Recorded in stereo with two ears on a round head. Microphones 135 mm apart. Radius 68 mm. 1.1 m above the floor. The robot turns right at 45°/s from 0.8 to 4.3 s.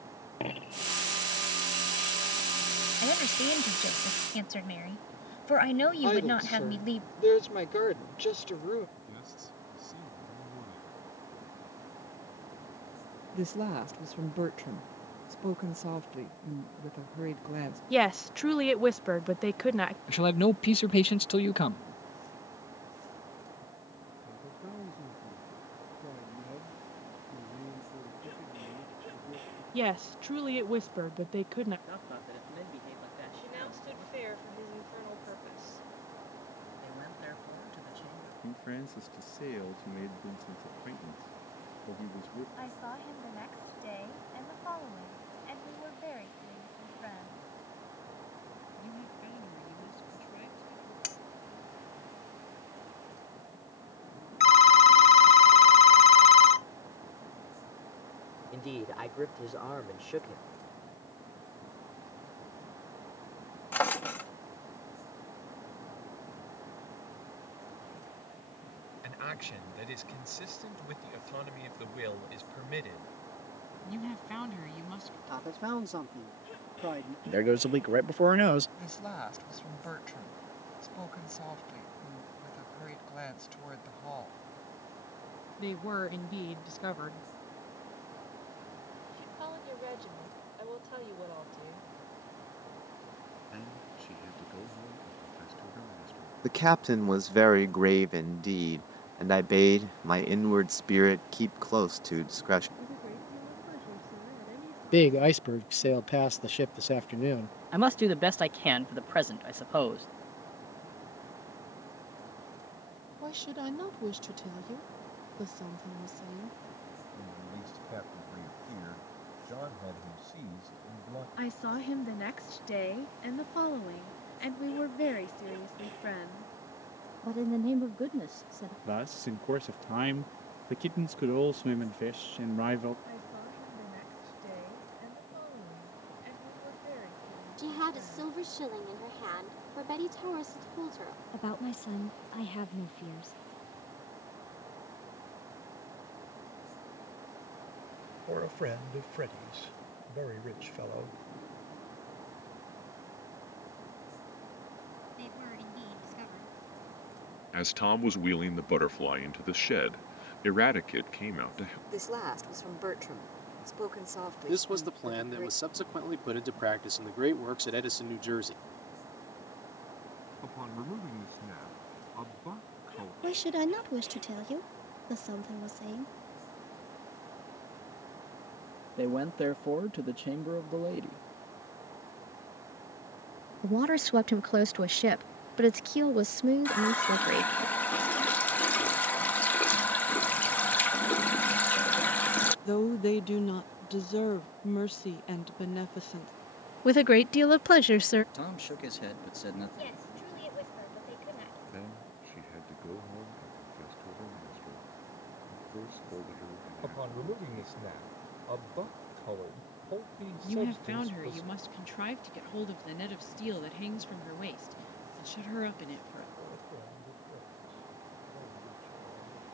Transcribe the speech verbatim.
I understand you, Joseph, answered Mary, for I know you Idle, would not have sir. me leave. There's my garden, just a ruin. This last was from Bertram, spoken softly and with a hurried glance. Yes, truly it whispered, but they could not. I shall have no peace or patience till you come. Yes, truly it whispered, but they could not. Doc thought that if men behaved like that, she now stood fair for his infernal purpose. They went therefore to the chamber. King Francis to sail to made Vincent's acquaintance, for he was with. I saw him the next day and the following, and we were very pleased and friends. You have found where you must contrive to be. Indeed, I gripped his arm and shook him. An action that is consistent with the autonomy of the will is permitted. You have found her, you must... Top has found something, cried... There goes the leak right before our nose. This last was from Bertram, spoken softly and with a hurried glance toward the hall. They were, indeed, discovered. If you call in your regiment, I will tell you what I'll do. Then she had to go home and confess to her master. The captain was very grave indeed, and I bade my inward spirit keep close to discretion. With a great deal of pleasure, sir, at any time. Big iceberg sailed past the ship this afternoon. I must do the best I can for the present, I suppose. Why should I not wish to tell you? The Sultan was saying. When the released captive reappeared, John had him seized and blunted. I saw him the next day and the following, and we were very seriously friends. But in the name of goodness, said I. Thus, in course of time, the kittens could all swim and fish and rival. I saw him the next day and the following, and we were very seriously She had friends. A silver shilling in her hand, for Betty Towers had told her. About my son, I have no fears. For a friend of Freddie's, very rich fellow. They were indeed discovered. As Tom was wheeling the butterfly into the shed, Eradicate came out to help. This last was from Bertram, spoken softly. This was the plan that was subsequently put into practice in the great works at Edison, New Jersey. Upon removing the snap, a buck coat. Why should I not wish to tell you? The Sultan was saying. They went therefore to the chamber of the lady. The water swept him close to a ship, but its keel was smooth and slippery. Though they do not deserve mercy and beneficence. With a great deal of pleasure, sir. Tom shook his head, but said nothing. Yes, truly it whispered, but they could not. Then she had to go home and confess to her master, who first folded her and upon removing the snap, a buff-colored, pulpy substance. You have found her. You must contrive to get hold of the net of steel that hangs from her waist, and shut her up in it for a... For a friend of friends.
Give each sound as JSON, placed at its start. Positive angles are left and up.
{"t": 0.4, "sound": "a dropped coin", "side_deg": 45}
{"t": 3.0, "sound": "a woman speaking", "azimuth_deg": 60}
{"t": 6.0, "sound": "a woman speaking", "side_deg": 55}
{"t": 9.0, "sound": "a man speaking", "side_deg": -30}
{"t": 13.3, "sound": "a woman speaking", "side_deg": -45}
{"t": 17.9, "sound": "a woman speaking", "side_deg": 0}
{"t": 20.1, "sound": "a man speaking", "side_deg": 40}
{"t": 24.2, "sound": "a man speaking", "side_deg": -15}
{"t": 29.7, "sound": "a woman speaking", "side_deg": -40}
{"t": 31.9, "sound": "a man speaking", "side_deg": -75}
{"t": 33.3, "sound": "a woman speaking", "side_deg": -50}
{"t": 36.8, "sound": "a man speaking", "side_deg": -85}
{"t": 38.4, "sound": "a man speaking", "side_deg": 60}
{"t": 42.6, "sound": "a woman speaking", "side_deg": 15}
{"t": 48.8, "sound": "a woman speaking", "side_deg": 45}
{"t": 51.0, "sound": "cutlery clinking", "side_deg": 65}
{"t": 54.4, "sound": "a phone ringing", "side_deg": 45}
{"t": 58.5, "sound": "a man speaking", "side_deg": 0}
{"t": 63.7, "sound": "a drawer", "side_deg": 15}
{"t": 69.0, "sound": "a man speaking", "side_deg": -85}
{"t": 73.8, "sound": "a woman speaking", "side_deg": 0}
{"t": 75.3, "sound": "a man speaking", "side_deg": -25}
{"t": 77.2, "sound": "a man speaking", "side_deg": -50}
{"t": 78.8, "sound": "a woman speaking", "side_deg": 5}
{"t": 85.6, "sound": "a woman speaking", "side_deg": 25}
{"t": 89.1, "sound": "a woman speaking", "side_deg": -30}
{"t": 93.5, "sound": "a man speaking", "side_deg": 5}
{"t": 96.4, "sound": "a man speaking", "side_deg": -25}
{"t": 102.8, "sound": "a woman speaking", "side_deg": -50}
{"t": 104.9, "sound": "a man speaking", "side_deg": 45}
{"t": 107.7, "sound": "a man speaking", "side_deg": -15}
{"t": 113.2, "sound": "a woman speaking", "side_deg": -25}
{"t": 117.2, "sound": "a man speaking", "side_deg": -25}
{"t": 121.4, "sound": "a woman speaking", "side_deg": 75}
{"t": 127.2, "sound": "a woman speaking", "side_deg": -25}
{"t": 128.8, "sound": "a man speaking", "side_deg": -55}
{"t": 133.1, "sound": "a woman speaking", "side_deg": -80}
{"t": 137.6, "sound": "a woman speaking", "side_deg": -25}
{"t": 141.3, "sound": "a woman speaking", "side_deg": 35}
{"t": 148.3, "sound": "a man speaking", "side_deg": -60}
{"t": 155.2, "sound": "a woman speaking", "side_deg": -50}
{"t": 157.5, "sound": "a man speaking", "side_deg": 65}
{"t": 161.9, "sound": "a woman speaking", "side_deg": -20}
{"t": 164.5, "sound": "a man speaking", "side_deg": -35}
{"t": 170.4, "sound": "a man speaking", "side_deg": -15}
{"t": 173.2, "sound": "a woman speaking", "side_deg": -45}
{"t": 179.0, "sound": "a man speaking", "side_deg": -40}
{"t": 183.6, "sound": "a woman speaking", "side_deg": -70}
{"t": 186.7, "sound": "a running tap", "side_deg": 10}
{"t": 192.7, "sound": "a woman speaking", "side_deg": 40}
{"t": 196.8, "sound": "a woman speaking", "side_deg": 60}
{"t": 198.3, "sound": "a man speaking", "side_deg": 70}
{"t": 199.8, "sound": "a woman speaking", "side_deg": 55}
{"t": 201.7, "sound": "a man speaking", "side_deg": -15}
{"t": 206.8, "sound": "a man speaking", "side_deg": -40}
{"t": 210.4, "sound": "a woman speaking", "side_deg": 50}
{"t": 216.4, "sound": "a man speaking", "side_deg": -45}